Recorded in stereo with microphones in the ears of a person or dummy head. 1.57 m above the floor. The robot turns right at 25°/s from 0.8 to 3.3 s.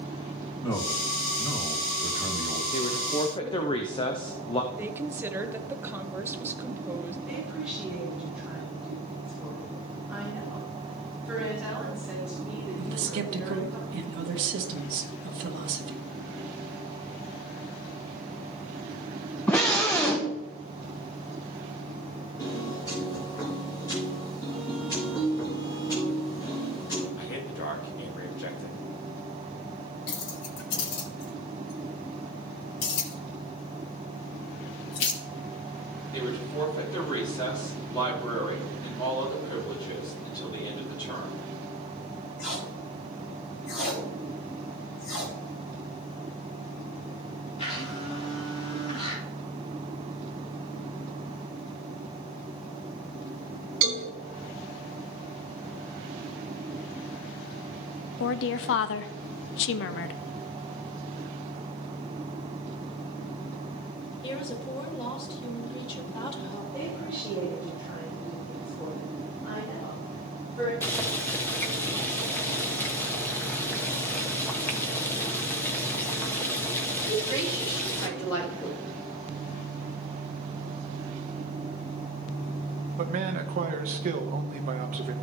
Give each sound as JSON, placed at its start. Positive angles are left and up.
{"t": 0.6, "sound": "a man speaking", "azimuth_deg": 155, "distance_m": 2.0}
{"t": 2.7, "sound": "a woman speaking", "side_deg": 40, "distance_m": 0.7}
{"t": 4.7, "sound": "a woman speaking", "side_deg": -10, "distance_m": 1.0}
{"t": 7.3, "sound": "a woman speaking", "side_deg": -5, "distance_m": 2.5}
{"t": 12.8, "sound": "a man speaking", "side_deg": -65, "distance_m": 1.6}
{"t": 19.5, "sound": "a scream", "side_deg": 10, "distance_m": 0.7}
{"t": 22.4, "sound": "a piano", "side_deg": 20, "distance_m": 4.5}
{"t": 27.2, "sound": "a man speaking", "side_deg": 60, "distance_m": 2.0}
{"t": 30.1, "sound": "keys jangling", "side_deg": 60, "distance_m": 3.0}
{"t": 36.1, "sound": "a woman speaking", "side_deg": 20, "distance_m": 5.0}
{"t": 42.4, "sound": "tape being pulled", "side_deg": 70, "distance_m": 5.0}
{"t": 47.6, "sound": "a blender", "side_deg": 30, "distance_m": 3.0}
{"t": 53.8, "sound": "a cowbell", "side_deg": -75, "distance_m": 2.5}
{"t": 58.2, "sound": "a woman speaking", "side_deg": 65, "distance_m": 0.6}
{"t": 64.2, "sound": "a woman speaking", "side_deg": 30, "distance_m": 2.5}
{"t": 66.7, "sound": "a woman speaking", "side_deg": 25, "distance_m": 5.0}
{"t": 70.8, "sound": "boiling", "side_deg": 10, "distance_m": 1.4}
{"t": 77.1, "sound": "a woman speaking", "side_deg": 25, "distance_m": 5.5}
{"t": 83.0, "sound": "a man speaking", "side_deg": -40, "distance_m": 1.2}